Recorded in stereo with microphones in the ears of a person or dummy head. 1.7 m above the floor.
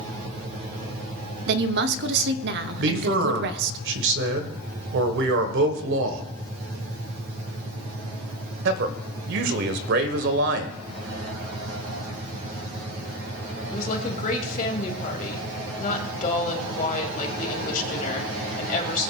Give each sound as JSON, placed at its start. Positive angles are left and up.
{"t": 1.5, "sound": "a woman speaking", "side_deg": -65, "distance_m": 0.7}
{"t": 2.8, "sound": "a man speaking", "side_deg": -75, "distance_m": 1.3}
{"t": 8.7, "sound": "a man speaking", "side_deg": -65, "distance_m": 1.1}
{"t": 13.7, "sound": "a woman speaking", "side_deg": 50, "distance_m": 2.0}